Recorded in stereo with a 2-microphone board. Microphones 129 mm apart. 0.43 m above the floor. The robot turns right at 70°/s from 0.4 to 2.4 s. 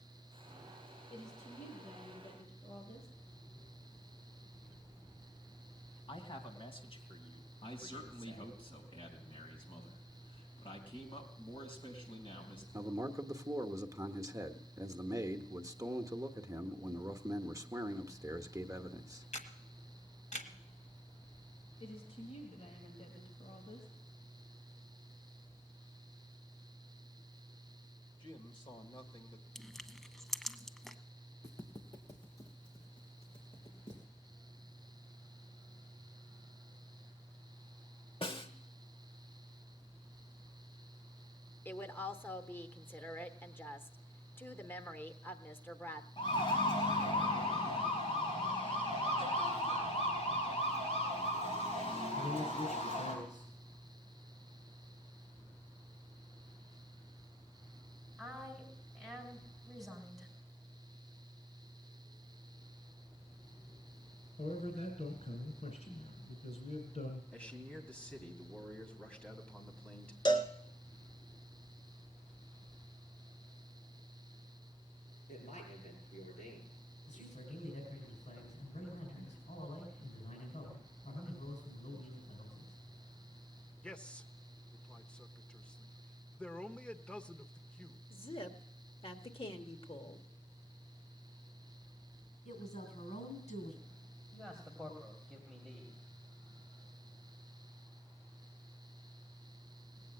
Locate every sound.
1.1 s a woman speaking: 60° left, 10 m; by 3.1 s 150° left, 10 m
6.1 s a man speaking: 45° left (ahead or behind), 2.5 m
7.6 s a man speaking: 40° left (ahead or behind), 4 m
12.7 s a man speaking: 25° right (ahead or behind), 0.9 m
19.3 s a camera shutter: 65° left (ahead or behind), 1.2 m
21.8 s a woman speaking: 50° left (ahead or behind), 2.5 m
28.2 s a man speaking: 40° left (ahead or behind), 1.7 m
29.6 s crushing: centre (ahead or behind), 0.6 m
31.4 s footsteps: 25° left (ahead or behind), 1.8 m; by 34.0 s 45° left (ahead or behind), 4 m
38.2 s a snare drum: 40° left (ahead or behind), 1.0 m
41.6 s a woman speaking: 15° left (ahead or behind), 0.9 m
46.2 s a siren: 40° left (ahead or behind), 4.5 m; by 53.1 s 50° left (ahead or behind), 8 m
52.1 s a man speaking: 80° left, 4 m
58.2 s a woman speaking: centre (ahead or behind), 4 m
64.4 s a man speaking: 60° left (ahead or behind), 2 m
67.3 s a man speaking: 10° left (ahead or behind), 2.5 m
70.2 s a cowbell: 35° left (ahead or behind), 1.1 m
75.3 s a man speaking: 65° left (ahead or behind), 7 m
77.1 s a man speaking: 70° left (ahead or behind), 4 m
83.8 s a man speaking: 10° left (ahead or behind), 0.9 m
88.1 s a woman speaking: 45° left (ahead or behind), 1.2 m
92.5 s a woman speaking: 75° left (ahead or behind), 3 m
94.3 s a man speaking: centre (ahead or behind), 2 m